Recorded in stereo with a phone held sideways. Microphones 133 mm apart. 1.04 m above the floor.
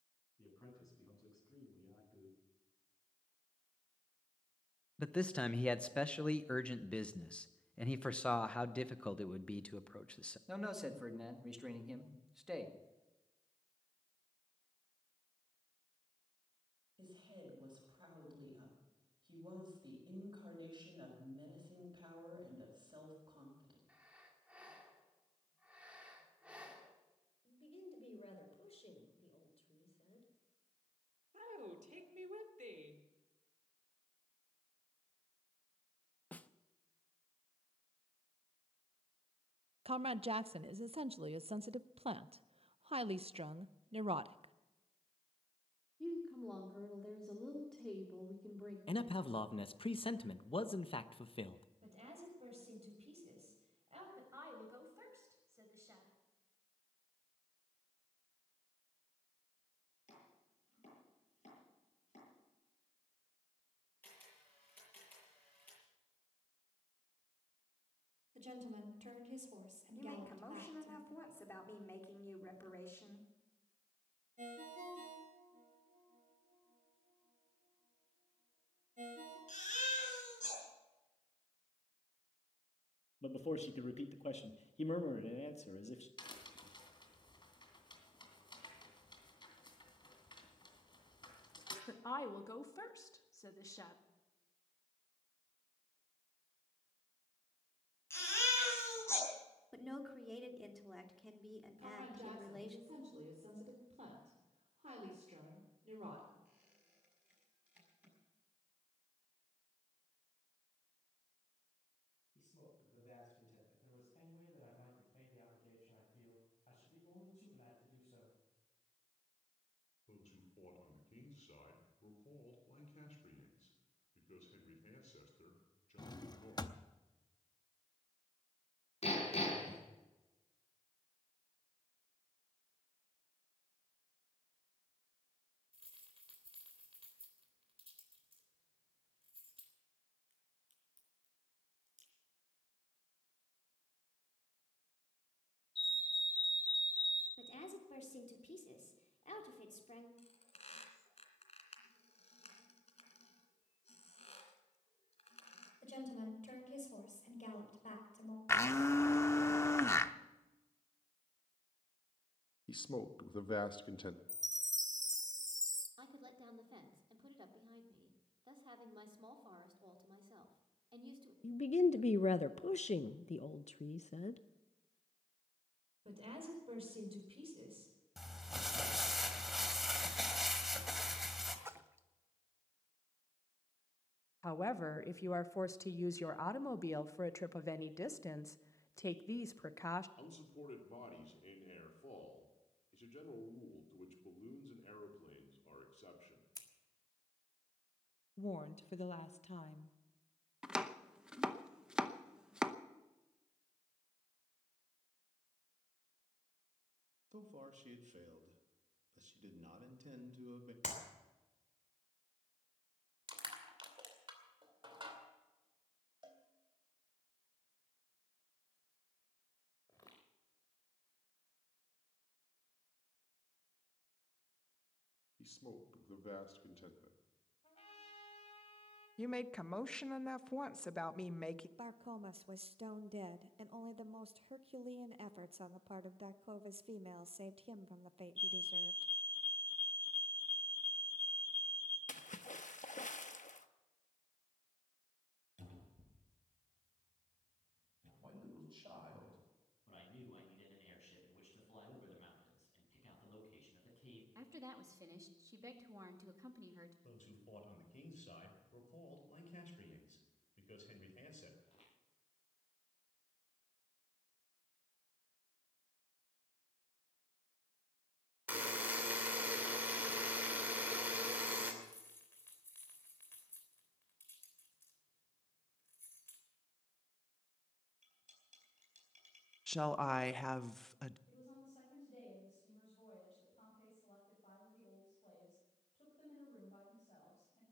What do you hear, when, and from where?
0.4 s a man speaking: 30° left (ahead or behind), 9.5 m
5.0 s a man speaking: 10° left (ahead or behind), 0.6 m
10.5 s a man speaking: 5° right (ahead or behind), 1.8 m
17.0 s a woman speaking: 40° right (ahead or behind), 5.5 m
23.9 s breathing: 10° right (ahead or behind), 3 m
27.4 s a woman speaking: 55° left (ahead or behind), 4 m
31.3 s a woman speaking: 80° right, 2.5 m
36.3 s a snare drum: 10° left (ahead or behind), 0.6 m
39.9 s a woman speaking: 50° right (ahead or behind), 0.5 m
46.0 s a woman speaking: 5° left (ahead or behind), 2 m
48.9 s a man speaking: 45° left (ahead or behind), 0.7 m
51.8 s a woman speaking: 55° right (ahead or behind), 6.5 m
54.2 s a woman speaking: 20° right (ahead or behind), 5 m
60.1 s chopping: 65° left (ahead or behind), 9 m
64.0 s a camera shutter: 15° left (ahead or behind), 8 m
68.3 s a woman speaking: 70° right (ahead or behind), 3 m
70.0 s a woman speaking: 20° left (ahead or behind), 2.5 m
74.4 s a ringtone: 85° right, 7 m
79.5 s a baby crying: 80° left, 7.5 m
83.2 s a man speaking: 60° left (ahead or behind), 1.2 m
86.2 s a crack: 40° left (ahead or behind), 2.5 m
91.9 s a woman speaking: 25° left (ahead or behind), 1.6 m
98.1 s a baby crying: 20° left (ahead or behind), 5.5 m
99.7 s a woman speaking: centre (ahead or behind), 2.5 m
101.8 s a woman speaking: 70° right (ahead or behind), 3.5 m
106.5 s a squeak: 15° right (ahead or behind), 6.5 m
112.3 s a man speaking: 75° left (ahead or behind), 6.5 m
113.8 s a man speaking: 60° left (ahead or behind), 6.5 m
120.1 s a man speaking: 70° left (ahead or behind), 3 m
126.0 s a drawer: 35° left (ahead or behind), 0.7 m
129.0 s hammering: 55° left (ahead or behind), 6 m
135.7 s keys jangling: 50° right (ahead or behind), 3.5 m
140.3 s a crack: 75° right (ahead or behind), 5 m
145.8 s a fire alarm: 50° left (ahead or behind), 5.5 m
147.4 s a woman speaking: 75° left (ahead or behind), 3 m
150.2 s a squeak: 60° left (ahead or behind), 2.5 m
155.8 s a woman speaking: 85° left, 5 m
158.5 s a blender: 20° left (ahead or behind), 0.7 m
162.7 s a man speaking: 40° left (ahead or behind), 1.0 m
164.3 s a chime: 80° right, 1.2 m
166.0 s a woman speaking: 40° right (ahead or behind), 2 m
171.4 s a woman speaking: 65° left (ahead or behind), 0.5 m
176.1 s a woman speaking: 50° right (ahead or behind), 4.5 m
178.2 s crumpling: centre (ahead or behind), 2 m
181.7 s a splash: 20° right (ahead or behind), 0.7 m
184.4 s a woman speaking: 25° left (ahead or behind), 0.8 m
190.2 s a man speaking: 65° left (ahead or behind), 3 m
196.6 s scissors: 30° left (ahead or behind), 1.8 m
198.4 s a woman speaking: 60° left (ahead or behind), 0.9 m
200.6 s chopping: 5° right (ahead or behind), 0.8 m
207.3 s a man speaking: 75° right (ahead or behind), 1.6 m
210.8 s a clap: 75° left (ahead or behind), 3 m
213.3 s crushing: 40° right (ahead or behind), 2.5 m
216.2 s a cowbell: 40° right (ahead or behind), 3 m
219.9 s footsteps: 25° left (ahead or behind), 4.5 m
225.4 s a man speaking: 55° left (ahead or behind), 1.8 m
227.6 s a trumpet: 55° left (ahead or behind), 3 m
229.2 s a woman speaking: 5° left (ahead or behind), 0.7 m
231.8 s a woman speaking: 50° right (ahead or behind), 0.7 m
238.4 s a fire alarm: 45° right (ahead or behind), 3 m
242.1 s a splash: 85° left, 0.9 m
245.6 s a cupboard door: 80° right, 7.5 m
248.2 s a man speaking: 40° right (ahead or behind), 7 m
249.9 s a man speaking: 60° left (ahead or behind), 8 m
254.3 s a woman speaking: 25° right (ahead or behind), 1.9 m
257.0 s a man speaking: 80° left, 4 m
261.6 s footsteps: 50° left (ahead or behind), 8.5 m
268.5 s a buzzer: 15° right (ahead or behind), 2.5 m
271.8 s keys jangling: 20° left (ahead or behind), 3.5 m
278.0 s cutlery clinking: 75° right (ahead or behind), 4 m
279.7 s a woman speaking: centre (ahead or behind), 0.6 m
281.3 s a woman speaking: 55° left (ahead or behind), 6.5 m